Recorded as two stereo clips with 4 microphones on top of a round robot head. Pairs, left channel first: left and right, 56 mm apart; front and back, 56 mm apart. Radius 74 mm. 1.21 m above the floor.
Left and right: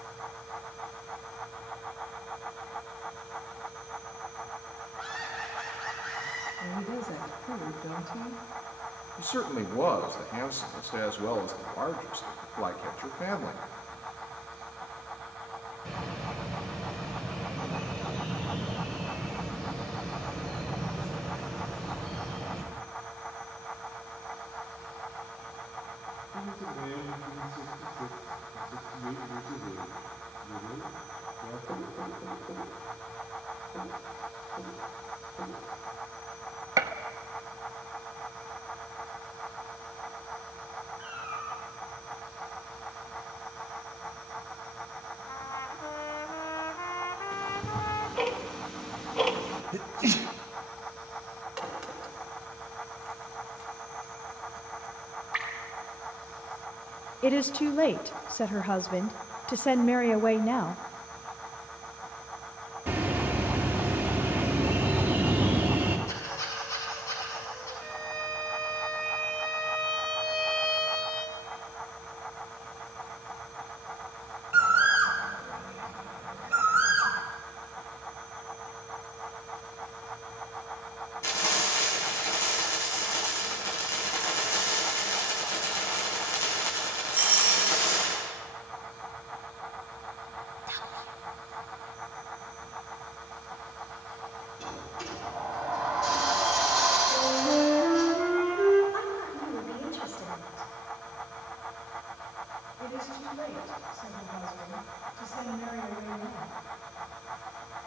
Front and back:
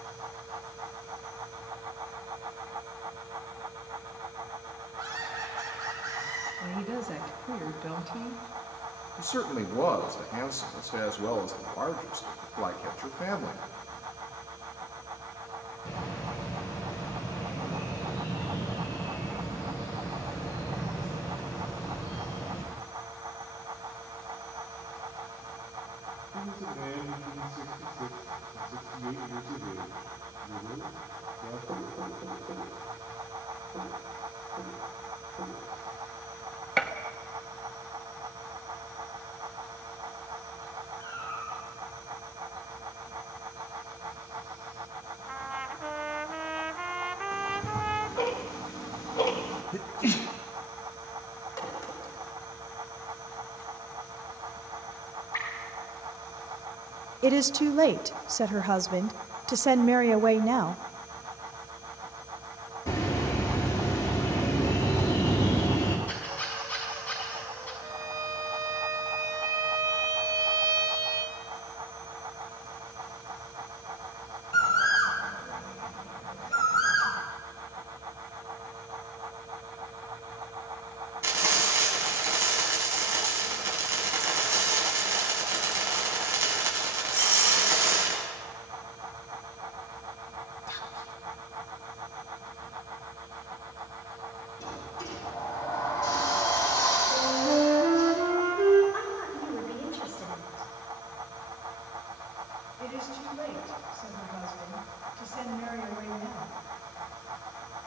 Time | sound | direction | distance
5.0 | laughter | straight behind | 5.5 m
6.6 | a woman speaking | 100° left | 1.8 m
9.2 | a man speaking | 40° left | 1.7 m
15.8 | a bird | 10° left | 5.5 m
26.3 | a man speaking | 130° left | 3 m
31.7 | knocking | 155° left | 5 m
36.8 | a gunshot | 80° right | 1.2 m
41.0 | a cat meowing | 20° right | 9 m
45.3 | a trumpet | 110° left | 0.9 m
47.3 | ticking | 10° left | 2.5 m
49.7 | a sneeze | 50° right | 1.2 m
51.6 | a crack | 10° right | 5 m
57.2 | a woman speaking | 160° left | 0.5 m
62.9 | a bird | 30° right | 3.5 m
66.1 | a squeak | 60° left | 6 m
67.8 | a violin | 175° left | 2 m
74.5 | a bird | 35° right | 1.8 m
81.2 | frying | 135° left | 6 m
87.1 | a doorbell | 35° right | 1.8 m
90.7 | whispering | 45° right | 1.3 m
94.6 | a sliding door | 5° right | 7.5 m
97.1 | a flute | straight behind | 5 m
98.9 | a woman speaking | 50° left | 6 m
102.8 | a woman speaking | 115° left | 9 m